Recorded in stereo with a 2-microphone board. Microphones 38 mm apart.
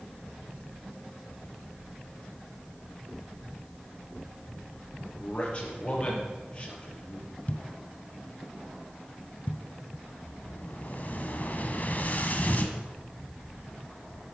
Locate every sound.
5.2 s a man speaking: 30° left (ahead or behind), 6.5 m
7.5 s a thud: 40° left (ahead or behind), 0.7 m
10.3 s an explosion: 50° left (ahead or behind), 1.6 m